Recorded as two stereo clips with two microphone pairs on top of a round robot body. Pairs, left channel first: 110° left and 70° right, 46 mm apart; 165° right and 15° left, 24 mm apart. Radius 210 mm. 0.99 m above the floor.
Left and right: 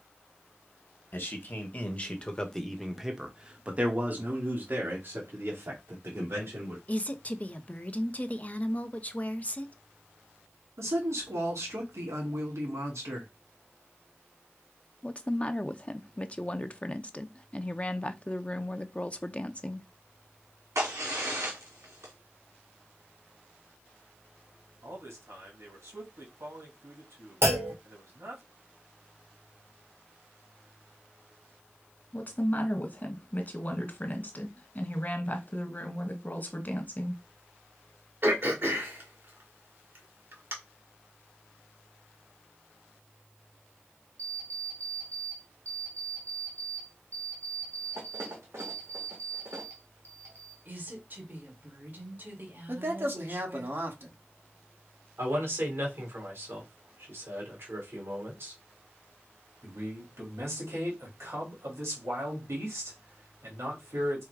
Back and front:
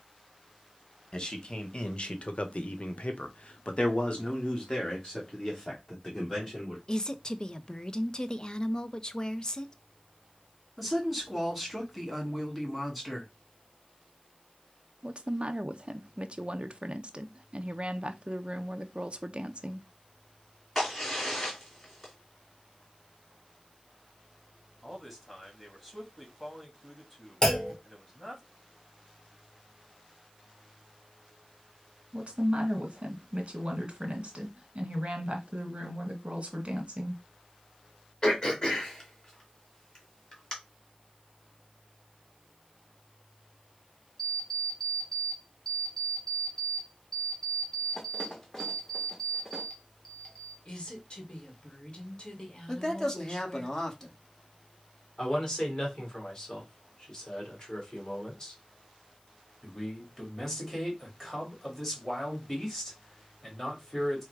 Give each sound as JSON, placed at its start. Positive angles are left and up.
{"t": 1.1, "sound": "a man speaking", "azimuth_deg": 145, "distance_m": 1.4}
{"t": 6.9, "sound": "a woman speaking", "azimuth_deg": 155, "distance_m": 0.8}
{"t": 10.8, "sound": "a man speaking", "azimuth_deg": -80, "distance_m": 2.0}
{"t": 15.0, "sound": "a woman speaking", "azimuth_deg": 50, "distance_m": 0.6}
{"t": 20.8, "sound": "a crack", "azimuth_deg": -85, "distance_m": 3.0}
{"t": 24.8, "sound": "a man speaking", "azimuth_deg": -85, "distance_m": 2.5}
{"t": 27.4, "sound": "a clunk", "azimuth_deg": -105, "distance_m": 2.5}
{"t": 32.1, "sound": "a woman speaking", "azimuth_deg": 55, "distance_m": 1.3}
{"t": 38.2, "sound": "throat clearing", "azimuth_deg": -105, "distance_m": 2.5}
{"t": 44.2, "sound": "an alarm clock", "azimuth_deg": -90, "distance_m": 1.5}
{"t": 50.6, "sound": "a woman speaking", "azimuth_deg": -120, "distance_m": 1.7}
{"t": 52.7, "sound": "a man speaking", "azimuth_deg": -105, "distance_m": 1.6}
{"t": 55.2, "sound": "a man speaking", "azimuth_deg": -100, "distance_m": 2.5}
{"t": 59.6, "sound": "a man speaking", "azimuth_deg": -90, "distance_m": 2.5}